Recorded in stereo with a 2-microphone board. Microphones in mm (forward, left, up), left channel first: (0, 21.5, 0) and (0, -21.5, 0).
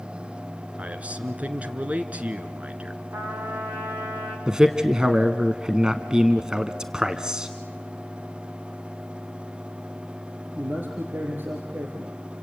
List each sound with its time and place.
0.8 s a man speaking: 30° right (ahead or behind), 1.7 m
3.1 s a trumpet: 75° right (ahead or behind), 4.5 m
4.5 s a man speaking: 15° right (ahead or behind), 1.2 m
10.6 s a man speaking: 50° right (ahead or behind), 3 m